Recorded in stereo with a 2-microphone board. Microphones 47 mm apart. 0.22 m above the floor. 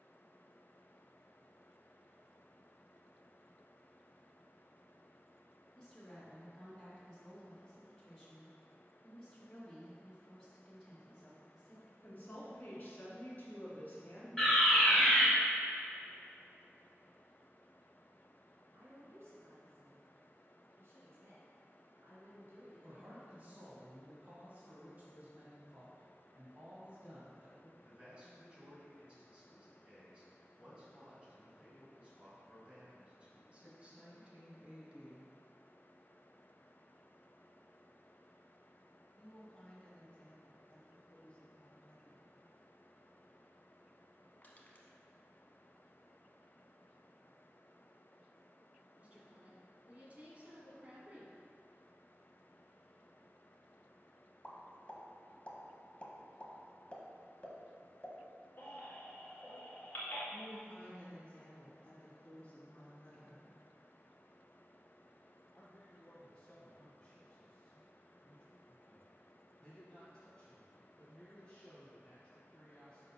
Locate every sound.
5.8 s a woman speaking: 5° left (ahead or behind), 1.5 m
12.0 s a woman speaking: 40° left (ahead or behind), 2 m
14.4 s a fire alarm: 5° left (ahead or behind), 2.0 m
18.7 s a woman speaking: 60° right (ahead or behind), 2 m
22.8 s a man speaking: 30° right (ahead or behind), 1.4 m
27.8 s a man speaking: 25° right (ahead or behind), 2.0 m
33.5 s a woman speaking: 25° right (ahead or behind), 1.5 m
39.2 s a woman speaking: 25° left (ahead or behind), 1.1 m
44.4 s crushing: 35° left (ahead or behind), 0.9 m
49.0 s a woman speaking: 30° right (ahead or behind), 1.5 m
54.4 s a pop: 25° left (ahead or behind), 1.0 m
58.6 s a baby crying: 45° left (ahead or behind), 2 m
60.3 s a woman speaking: 30° left (ahead or behind), 2 m
65.5 s a man speaking: 20° left (ahead or behind), 1.0 m
69.6 s a man speaking: 20° left (ahead or behind), 1.2 m